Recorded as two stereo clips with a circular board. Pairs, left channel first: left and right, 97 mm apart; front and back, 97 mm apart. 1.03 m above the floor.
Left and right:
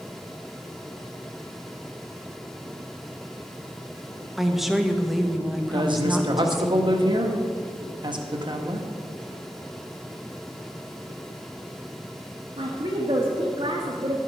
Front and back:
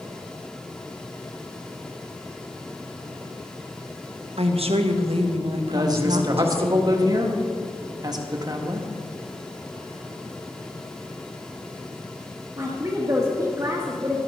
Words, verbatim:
I am sure you believe me when I promise not to. Does Mister Huxtable live here? Asked the traveler. I heard those big glasses would have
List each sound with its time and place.
4.4 s a woman speaking: straight behind, 1.0 m
5.7 s a woman speaking: 130° right, 1.4 m
12.6 s a woman speaking: 120° right, 1.4 m